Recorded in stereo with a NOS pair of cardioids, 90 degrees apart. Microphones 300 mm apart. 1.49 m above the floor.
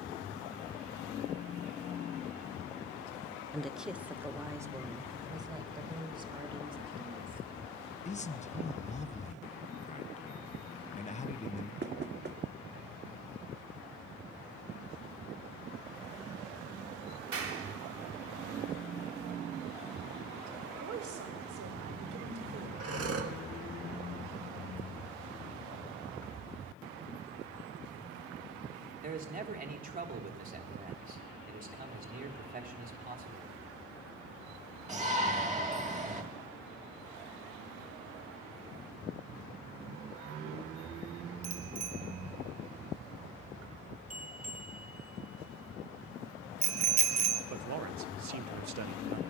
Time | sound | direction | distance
3.5 | a woman speaking | straight ahead | 0.7 m
8.1 | a man speaking | 25° left | 1.0 m
11.8 | knocking | 35° right | 1.9 m
17.3 | a clap | 70° right | 3.5 m
20.8 | a woman speaking | 70° right | 4.5 m
22.8 | breathing | 50° right | 1.7 m
29.0 | a man speaking | 30° right | 3.5 m
34.9 | a shout | 25° right | 3 m
41.4 | a bicycle bell | 25° right | 3.5 m
47.5 | a man speaking | 65° right | 1.2 m